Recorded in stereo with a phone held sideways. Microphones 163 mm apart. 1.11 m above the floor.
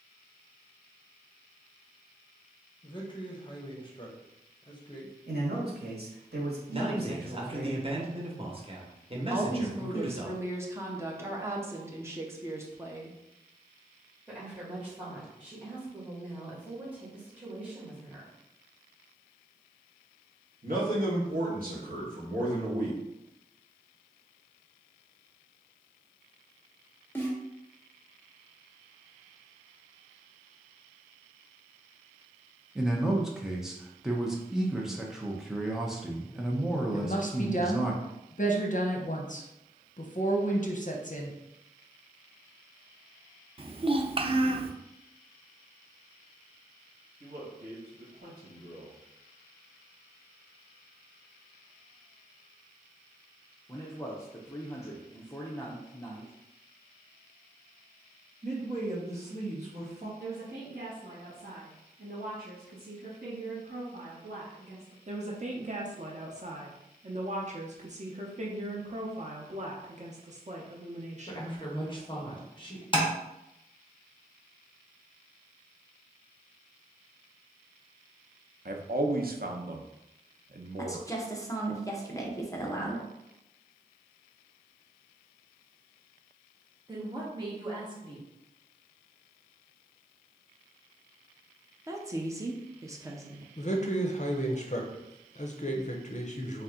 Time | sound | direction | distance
2.8 | a man speaking | 30° left (ahead or behind) | 0.8 m
5.3 | a man speaking | 85° right | 1.5 m
6.7 | a man speaking | 35° right (ahead or behind) | 0.9 m
9.3 | a woman speaking | 15° right (ahead or behind) | 0.7 m
14.3 | a woman speaking | 10° right (ahead or behind) | 1.8 m
20.6 | a man speaking | 60° right (ahead or behind) | 1.6 m
27.1 | a snare drum | 10° left (ahead or behind) | 0.9 m
32.8 | a man speaking | 5° right (ahead or behind) | 0.5 m
36.9 | a woman speaking | 50° left (ahead or behind) | 0.7 m
43.6 | a child speaking | 35° right (ahead or behind) | 0.5 m
47.2 | a man speaking | 70° right (ahead or behind) | 1.6 m
53.7 | a man speaking | 20° left (ahead or behind) | 0.6 m
58.4 | a woman speaking | 45° right (ahead or behind) | 1.3 m
60.2 | a woman speaking | 70° right (ahead or behind) | 1.6 m
65.1 | a woman speaking | 45° right (ahead or behind) | 0.6 m
71.3 | a woman speaking | 30° left (ahead or behind) | 1.2 m
72.9 | tapping | 30° left (ahead or behind) | 0.8 m
78.7 | a man speaking | 65° right (ahead or behind) | 0.6 m
80.8 | a woman speaking | 20° left (ahead or behind) | 0.8 m
86.9 | a woman speaking | 25° right (ahead or behind) | 0.9 m
91.9 | a woman speaking | 20° right (ahead or behind) | 0.6 m
93.6 | a man speaking | 45° left (ahead or behind) | 0.6 m